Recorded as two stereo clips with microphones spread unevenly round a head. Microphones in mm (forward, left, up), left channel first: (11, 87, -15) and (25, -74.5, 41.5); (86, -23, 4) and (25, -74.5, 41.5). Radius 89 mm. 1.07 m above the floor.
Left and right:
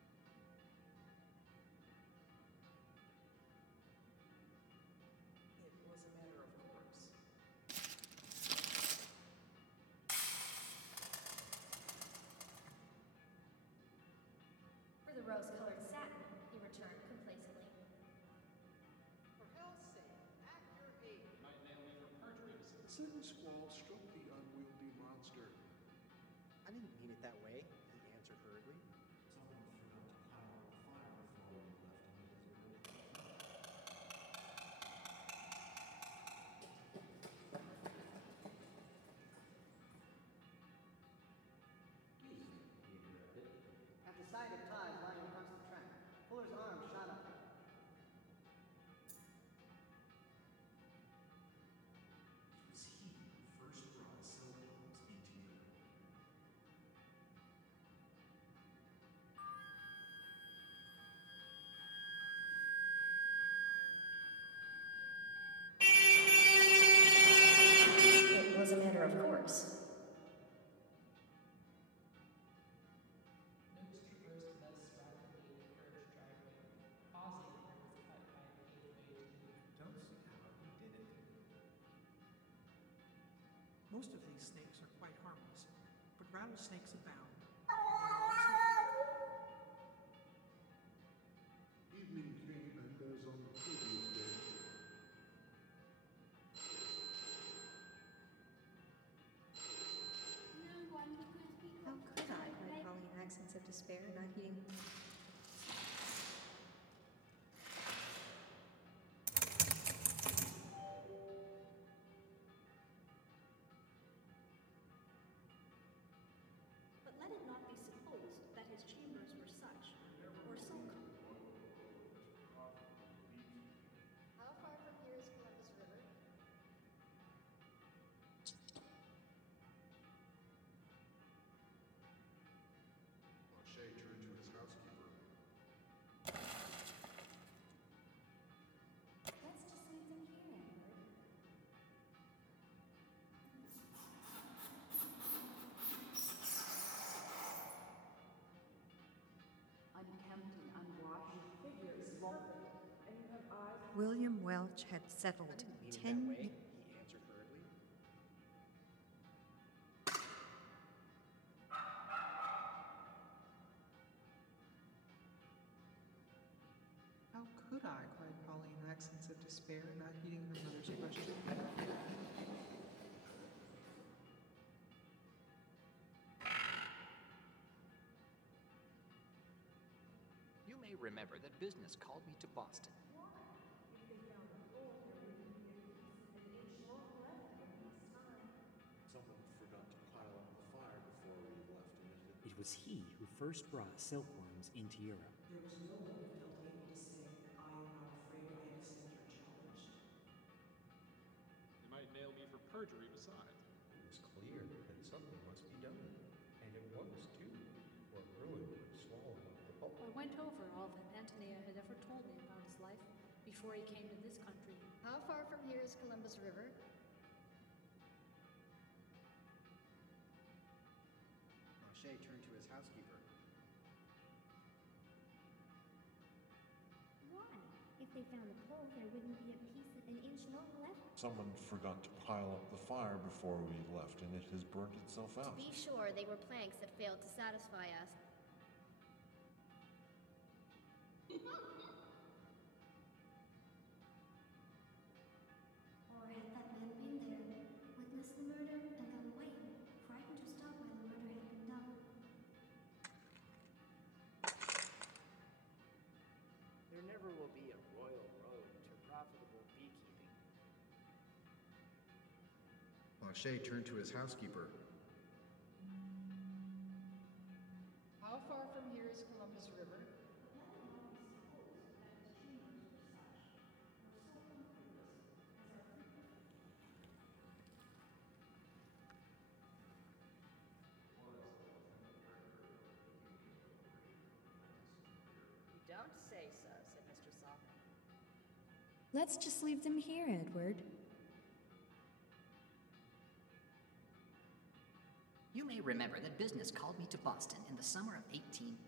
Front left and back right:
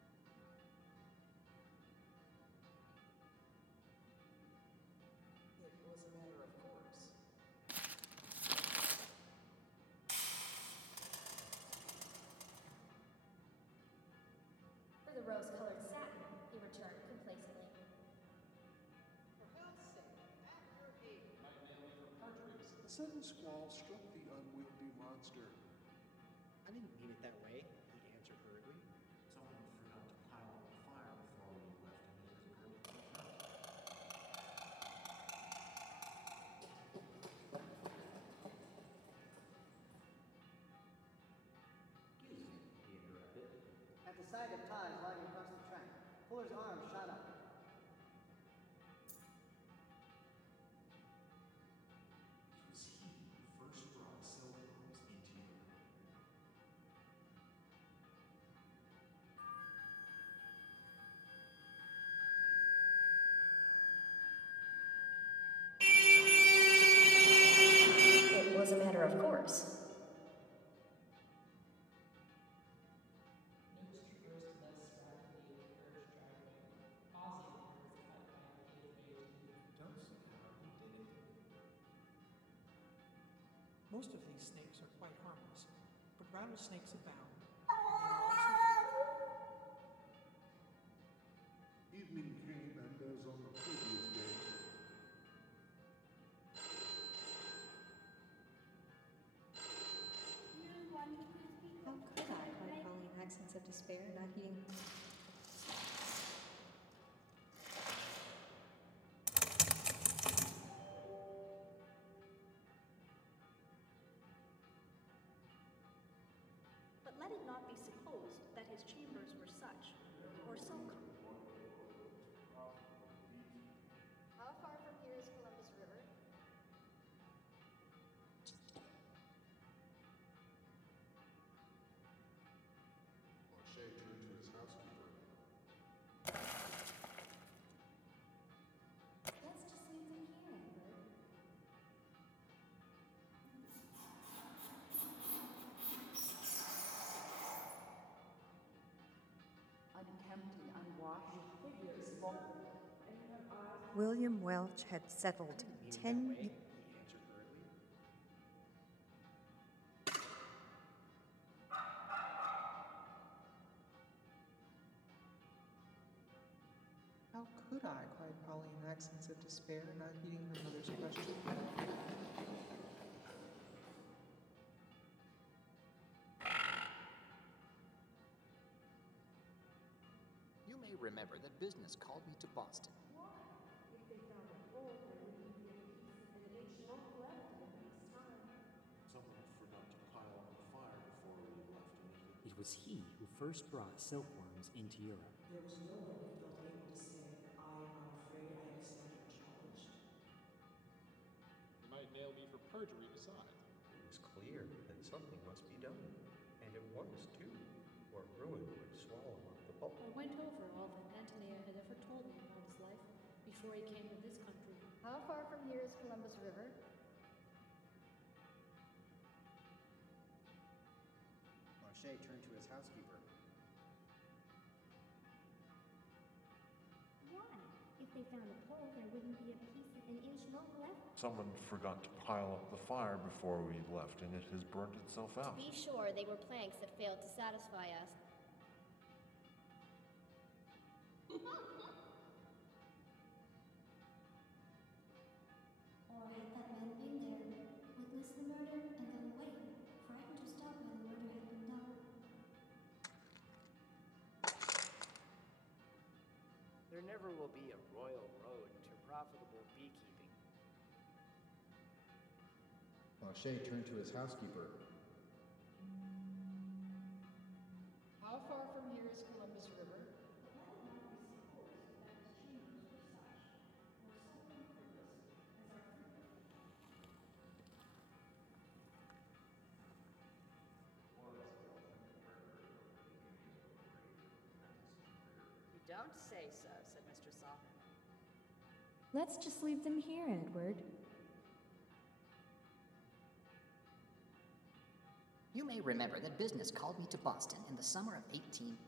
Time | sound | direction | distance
5.6 | a woman speaking | 95° right | 4.5 m
7.7 | crumpling | 95° right | 0.7 m
10.1 | frying | 170° right | 3 m
15.1 | a woman speaking | 95° right | 5 m
19.4 | a woman speaking | 150° right | 4.5 m
21.3 | a man speaking | 100° right | 7 m
22.8 | a man speaking | 80° right | 3 m
26.6 | a man speaking | 165° right | 0.9 m
29.3 | a man speaking | 50° right | 6.5 m
32.8 | cutlery clinking | 95° right | 7 m
36.6 | running footsteps | 125° right | 3 m
42.2 | a man speaking | 45° right | 4 m
44.0 | a man speaking | 80° right | 3 m
49.1 | a dropped coin | 90° right | 5.5 m
52.5 | a man speaking | 115° right | 8 m
59.4 | a flute | 65° left | 0.6 m
65.8 | a car horn | 150° right | 3 m
68.3 | a woman speaking | 60° right | 4.5 m
73.7 | a woman speaking | 155° right | 5.5 m
79.6 | a man speaking | 115° right | 5.5 m
83.9 | a man speaking | 115° right | 2.0 m
87.7 | a scream | 130° right | 2.5 m
91.9 | a man speaking | 75° right | 3 m
93.5 | a phone ringing | 65° right | 5 m
100.5 | a child speaking | 155° right | 2 m
101.8 | a woman speaking | 120° right | 2.5 m
104.7 | crumpling | 90° right | 9 m
109.3 | typing on a keyboard | 70° right | 1.6 m
110.6 | a ringtone | 110° right | 9 m
117.0 | a woman speaking | 55° right | 3.5 m
120.0 | a man speaking | 105° right | 6.5 m
124.4 | a woman speaking | 65° right | 4 m
128.4 | a gunshot | 105° left | 0.9 m
133.5 | a man speaking | 100° right | 4.5 m
136.2 | an explosion | 15° right | 1.2 m
139.4 | a woman speaking | 110° right | 4 m
143.4 | a squeak | 150° right | 5 m
149.9 | a woman speaking | 85° right | 2.5 m
151.3 | a woman speaking | 135° right | 4 m
153.9 | a woman speaking | 75° right | 0.6 m
155.5 | a man speaking | 150° right | 2.0 m
160.1 | a camera shutter | 160° right | 1.8 m
161.7 | a dog barking | 85° right | 6.5 m
167.3 | a woman speaking | 85° right | 2 m
170.5 | running footsteps | 50° right | 8.5 m
176.4 | a bird | 90° right | 1.5 m
180.7 | a man speaking | 5° left | 0.7 m
183.0 | a woman speaking | 90° right | 4.5 m
189.1 | a man speaking | 130° right | 3.5 m
192.4 | a man speaking | 55° left | 0.5 m
195.5 | a woman speaking | 105° right | 10 m
201.8 | a man speaking | 105° right | 1.2 m
203.9 | a man speaking | 60° right | 4 m
210.0 | a woman speaking | 175° left | 2 m
215.0 | a woman speaking | 105° left | 1.2 m
221.8 | a man speaking | 75° right | 2.5 m
227.2 | a woman speaking | 150° right | 1.2 m
231.2 | a man speaking | 25° right | 1.3 m
235.4 | a woman speaking | 130° right | 0.8 m
241.3 | a giggle | 110° right | 2.5 m
246.1 | a woman speaking | 110° right | 7 m
253.0 | crushing | 5° right | 0.8 m
256.9 | a man speaking | 40° right | 1.3 m
263.2 | a man speaking | 90° left | 0.9 m
265.8 | a pop | 90° right | 0.8 m
268.2 | a woman speaking | 140° right | 2.5 m
270.4 | a woman speaking | 105° right | 9.5 m
276.2 | footsteps | 55° right | 1.5 m
281.0 | a man speaking | 75° right | 6.5 m
285.7 | a woman speaking | 40° right | 1.3 m
289.1 | a woman speaking | 130° left | 0.6 m
295.5 | a man speaking | 80° right | 1.1 m